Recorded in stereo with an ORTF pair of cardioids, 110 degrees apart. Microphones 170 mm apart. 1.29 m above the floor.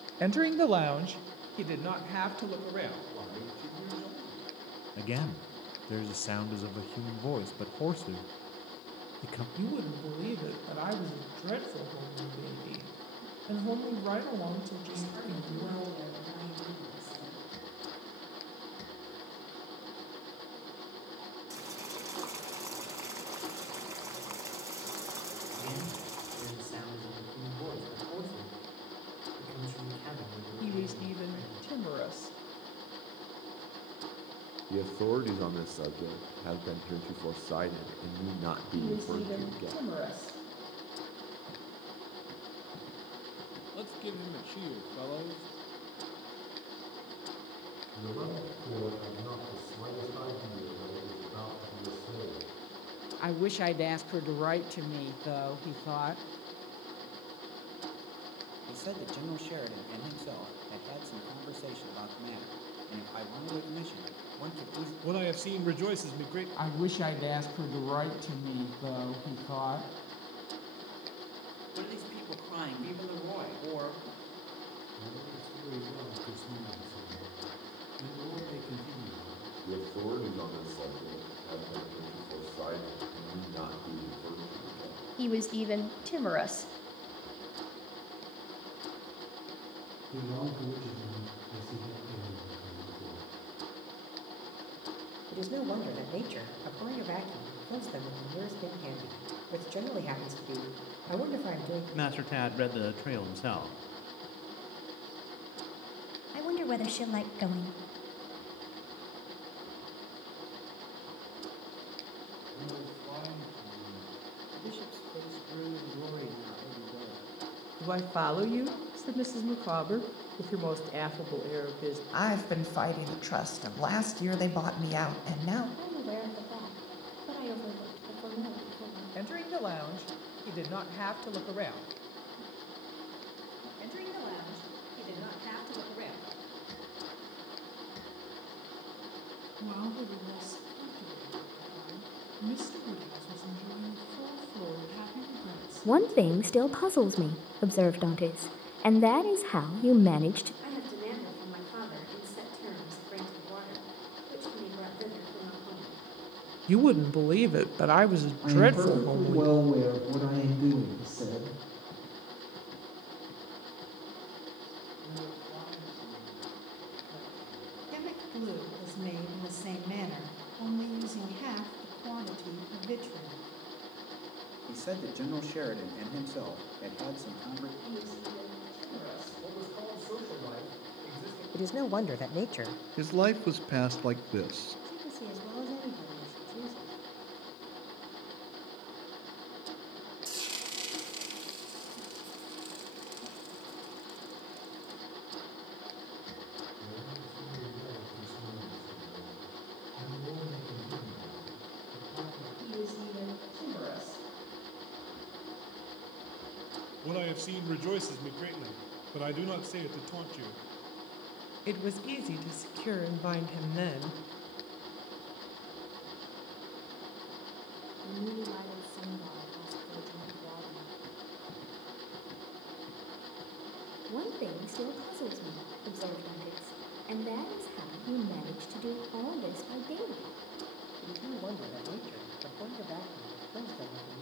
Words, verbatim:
Entering the lounge, he did not have to look around. Again, there's a sound as of a human voice, but hoarser. Com- you wouldn't believe it, but I was a dreadful homely baby, and homely right along till just a year old. He was even timorous. The authorities on this subject have been heretofore cited and need not be referred to again. Timorous. Let's give him a cheer, fellows. The right court have not the slightest idea what is about to be assailed. I wish I'd asked her to write to me, though, he thought. He said that General Sheridan and himself had had some conversation about the matter, and if I wanted a commission, one could easily... What I have seen rejoices me greatly. I wish I'd asked her to write to me, though, he thought. What are these people crying, Viva le Roy, or... Well, it's very well this morning, sir. And the Lord may continue. The authorities on this subject have been heretofore cited and need not be referred to again. He was even timorous. He longed to visit him as he had been before. It is no wonder that nature, applying a vacuum, fills them with the nearest thing handy, which generally happens to be, I wonder if I'm doing... Master Tad read the trail himself. I wonder whether she'll like going. The bishop's face grew in glory now every day. Do I follow you? Said Missus Micawber, with her most affable air of business. I've been fighting the trust of last year they bought me out, and now... I'm aware of the fact, but I overlooked the formula before. Entering the lounge, he did not have to look around. Entering the lounge, he did not have to look around. While they were less comfortable, Mister Woodhouse was enjoying a full floor of happy regrets. One thing still puzzles me, observed Dantes. And that is how you managed... I have demanded from my father in set terms brand of water, which can be brought thither from our home. You wouldn't believe it, but I was a I dreadful am homely... well aware of what I am doing, he said. Chemic glue was made in the same manner, only using half the quantity of vitriol. He said that General Sheridan and himself had had some conversation. What was called social life existed. It is no wonder that nature... His life was passed like this. She could see as well as anybody if she chooses. He is even timorous. What I have seen rejoices me greatly, but I do not say it to taunt you. It was easy to secure and bind him then. The newly lighted sundial was floating in water. One thing still puzzles me, observed Dantes, and that is how you managed to do all this by daylight. It is no wonder that nature, the point of action, fills them with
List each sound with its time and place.
0.2 s a woman speaking: 10° right, 0.6 m; by 3.0 s 75° right, 2 m
3.1 s a man speaking: 35° right, 2.5 m
5.0 s a man speaking: 35° left, 0.6 m
9.6 s a woman speaking: 50° right, 1.9 m
14.9 s a woman speaking: 35° right, 8 m
21.5 s boiling: 15° right, 1.2 m
25.5 s a man speaking: 30° right, 4 m
30.6 s a woman speaking: 55° left, 0.7 m
34.7 s a man speaking: 70° right, 0.7 m
38.8 s a woman speaking: 25° right, 1.7 m
43.7 s a man speaking: 35° left, 0.9 m
48.0 s a man speaking: 25° right, 7 m
53.2 s a woman speaking: 70° left, 0.5 m
58.7 s a man speaking: 35° right, 1.3 m
65.0 s a man speaking: 65° right, 0.7 m
66.6 s a woman speaking: 25° left, 1.6 m
71.8 s a woman speaking: 60° right, 2.5 m
75.0 s a man speaking: 10° right, 3.5 m
79.6 s a man speaking: 35° right, 3.5 m
85.2 s a woman speaking: 5° left, 0.8 m
90.1 s a man speaking: 15° right, 5 m
95.3 s a man speaking: 45° right, 2.5 m
101.9 s a man speaking: 60° left, 0.8 m
106.3 s a woman speaking: 50° left, 1.3 m
112.5 s a man speaking: 40° right, 5.5 m
114.5 s a man speaking: 30° right, 1.5 m
117.8 s a woman speaking: 15° right, 1.4 m
122.1 s a woman speaking: 25° left, 1.5 m
125.8 s a woman speaking: 35° right, 2.5 m
129.2 s a woman speaking: 15° left, 1.6 m
133.8 s a woman speaking: 60° right, 2.5 m
139.6 s a woman speaking: 45° right, 2.5 m
145.8 s a woman speaking: 10° left, 0.5 m
150.6 s a woman speaking: 50° right, 4.5 m
156.7 s a woman speaking: 60° right, 0.5 m
158.4 s a woman speaking: 25° right, 2.5 m
165.0 s a man speaking: 50° right, 4 m
167.9 s a woman speaking: 45° right, 2.5 m
174.7 s a man speaking: 15° right, 1.8 m
177.8 s a woman speaking: 55° right, 4.5 m
179.4 s a man speaking: 30° right, 6 m
181.5 s a man speaking: 20° left, 0.5 m
183.0 s a man speaking: 65° right, 0.6 m
184.8 s a woman speaking: 15° right, 1.8 m
190.2 s frying: 30° right, 2.5 m
196.8 s a man speaking: 25° right, 8.5 m
202.6 s a woman speaking: 25° right, 8.5 m
207.0 s a man speaking: 55° right, 1.3 m
211.7 s a woman speaking: 55° left, 1.2 m
218.0 s a woman speaking: 20° right, 1.7 m
224.1 s a woman speaking: 55° right, 2.0 m
231.0 s a man speaking: 5° right, 1.5 m